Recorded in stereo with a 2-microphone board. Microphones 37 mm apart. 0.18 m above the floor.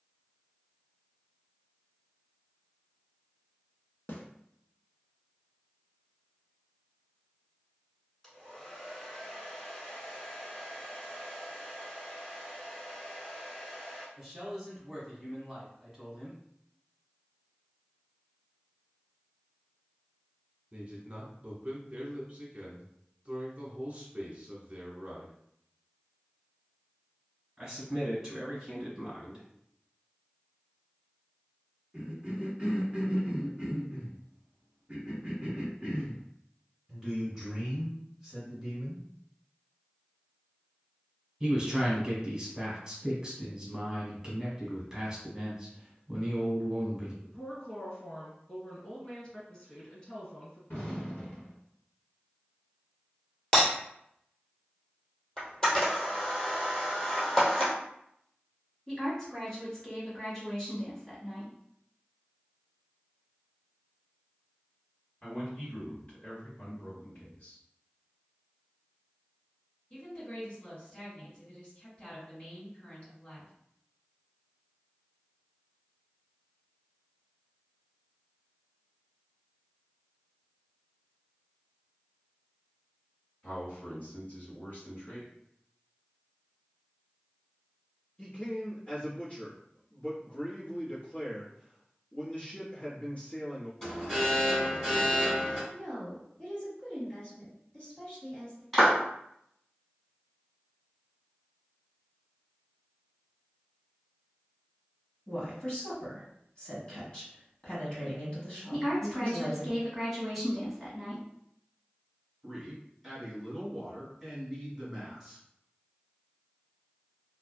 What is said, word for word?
A shell isn't worth a human life, I told him. They did not open their lips again during the whole space of their ride. I submitted to every candid mind. And do you dream? Said the demon. He was trying to get these facts fixed in his mind and connected with past events when the old woman began. Pour chloroform over an old man's breakfast food and telephone for. The arts graduates gave a graduation dance that night. I went eagerly to every unbroken case. Even the greatest love stagnates if it is kept out of the main current of life. How, for instance, is it worse than trade? He came as a butcher, but gravely declared, when the ship had been sailing away. No, it is a good investment, especially as the Why, for supper, said Ketch, penetrating into the shop, the arts which was graduates lighted. gave a graduation dance that night. three. Add a little water and knead the mass.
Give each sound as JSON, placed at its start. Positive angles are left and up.
{"t": 4.1, "sound": "a snare drum", "side_deg": 60, "distance_m": 0.6}
{"t": 8.2, "sound": "a hair dryer", "side_deg": 20, "distance_m": 1.1}
{"t": 14.2, "sound": "a man speaking", "side_deg": -10, "distance_m": 1.2}
{"t": 20.7, "sound": "a man speaking", "side_deg": -25, "distance_m": 1.1}
{"t": 27.6, "sound": "a man speaking", "side_deg": -10, "distance_m": 1.1}
{"t": 31.9, "sound": "a cough", "side_deg": -30, "distance_m": 1.1}
{"t": 36.9, "sound": "a man speaking", "side_deg": 0, "distance_m": 1.9}
{"t": 41.4, "sound": "a man speaking", "side_deg": -20, "distance_m": 1.0}
{"t": 47.2, "sound": "a woman speaking", "side_deg": 30, "distance_m": 1.6}
{"t": 50.7, "sound": "an explosion", "side_deg": 45, "distance_m": 1.6}
{"t": 53.5, "sound": "breaking glass", "side_deg": 20, "distance_m": 1.0}
{"t": 55.4, "sound": "a camera shutter", "side_deg": 15, "distance_m": 1.1}
{"t": 58.9, "sound": "a woman speaking", "side_deg": 15, "distance_m": 1.0}
{"t": 65.2, "sound": "a man speaking", "side_deg": 35, "distance_m": 1.6}
{"t": 69.9, "sound": "a woman speaking", "side_deg": 25, "distance_m": 1.9}
{"t": 83.4, "sound": "a man speaking", "side_deg": 50, "distance_m": 1.6}
{"t": 88.2, "sound": "a man speaking", "side_deg": 40, "distance_m": 1.3}
{"t": 93.8, "sound": "an alarm", "side_deg": 15, "distance_m": 1.1}
{"t": 95.7, "sound": "a woman speaking", "side_deg": 20, "distance_m": 1.5}
{"t": 98.7, "sound": "a clap", "side_deg": 0, "distance_m": 1.2}
{"t": 105.3, "sound": "a woman speaking", "side_deg": 25, "distance_m": 1.1}
{"t": 108.7, "sound": "a woman speaking", "side_deg": 5, "distance_m": 1.4}
{"t": 112.4, "sound": "a man speaking", "side_deg": 0, "distance_m": 1.4}